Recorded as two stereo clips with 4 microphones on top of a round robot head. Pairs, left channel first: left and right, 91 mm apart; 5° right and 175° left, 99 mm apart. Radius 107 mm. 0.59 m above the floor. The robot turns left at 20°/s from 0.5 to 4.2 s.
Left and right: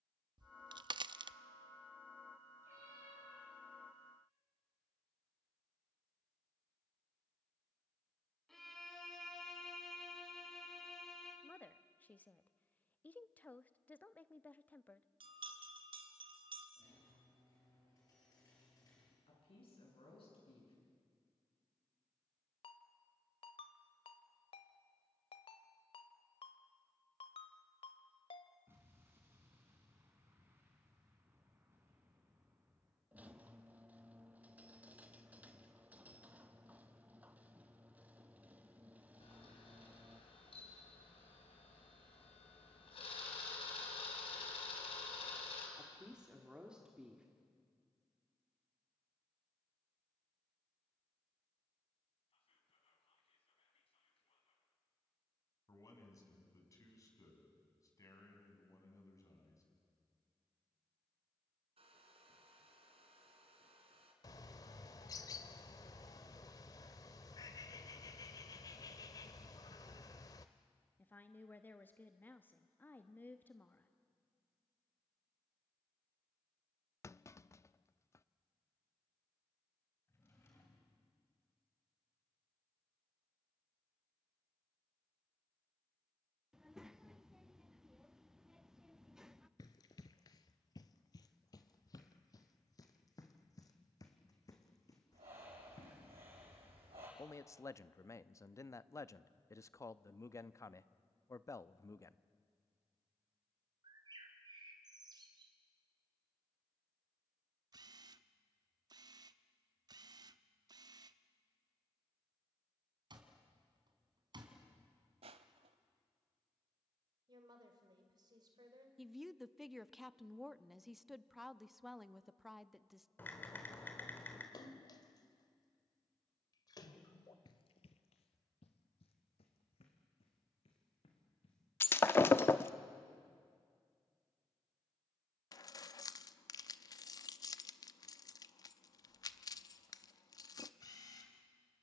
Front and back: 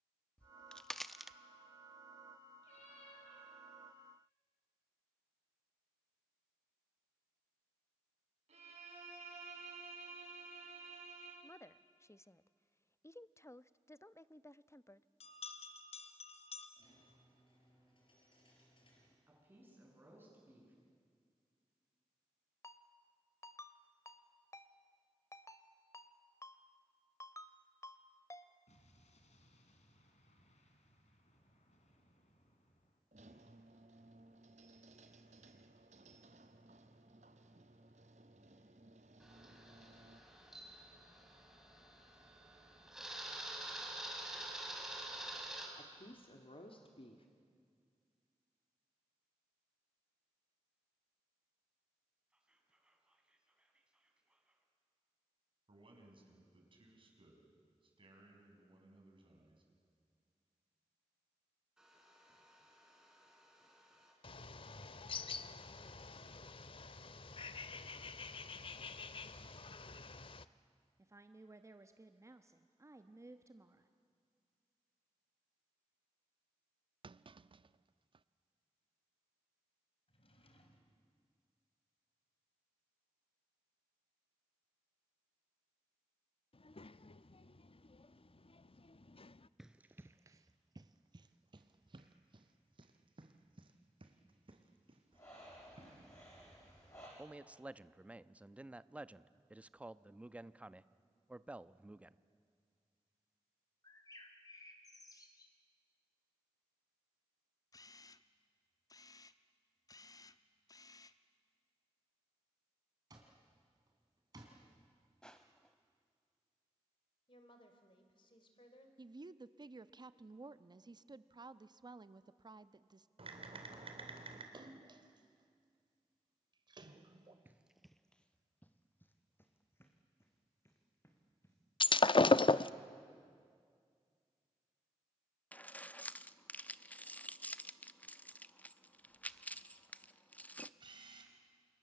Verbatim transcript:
Mother, she said, eating toast does not make me better-tempered. A piece of roast beef. Piece of roast beef. For one instant, the two stood, staring into one another's eyes. If I knew where there was good mousing, I'd move tomorrow. Only its legend remains, and in that legend, it is called the Mugen Kame, or Bell of Mugen. Your mother, Philippe, sees further... He viewed the figure of Captain Wharton as he stood proudly swelling with a pride that dis...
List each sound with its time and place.
0.4 s a crack: 80° right, 0.6 m; by 1.4 s 95° right, 0.6 m
2.6 s a cat meowing: 20° right, 5 m; by 3.5 s 40° right, 5 m
8.5 s a violin: straight behind, 5.5 m
11.4 s a woman speaking: 35° left, 0.6 m
15.2 s a bell: 45° right, 0.9 m
16.8 s a squeak: 35° left, 6.5 m
19.3 s a woman speaking: 105° left, 10 m
22.6 s a ringtone: 60° left, 1.1 m
28.7 s an explosion: 20° right, 2.5 m
33.1 s a squeak: 160° right, 1.1 m
39.2 s a camera shutter: 90° left, 5.5 m
45.8 s a woman speaking: 10° right, 1.9 m
52.3 s whispering: 95° left, 5.5 m
55.7 s a man speaking: 145° left, 6 m
61.8 s a hair dryer: 100° right, 3 m
64.2 s a bird: 30° left, 0.5 m
71.0 s a woman speaking: 145° left, 1.1 m
77.0 s a clunk: 145° left, 0.6 m
80.1 s a drawer: 25° left, 3 m
86.5 s a child speaking: 5° right, 0.6 m
89.6 s running footsteps: 90° left, 0.5 m; by 96.0 s 140° left, 3.5 m
95.1 s breathing: 65° right, 7.5 m
97.2 s a man speaking: 110° left, 0.8 m
103.8 s a bird: 55° right, 2 m
107.7 s a camera shutter: 55° right, 0.7 m
113.1 s an alarm clock: 125° right, 3 m
115.2 s crushing: 90° right, 0.7 m
117.3 s a woman speaking: 45° right, 2.5 m
119.0 s a woman speaking: 175° right, 0.9 m
123.2 s typing on a keyboard: 155° left, 3 m
124.5 s a splash: 135° left, 2.0 m
127.5 s running footsteps: 115° left, 0.7 m; by 131.6 s 60° left, 4.5 m
131.8 s breaking glass: 30° left, 0.6 m
135.5 s keys jangling: 65° left, 0.8 m
140.8 s a camera shutter: 135° left, 2.5 m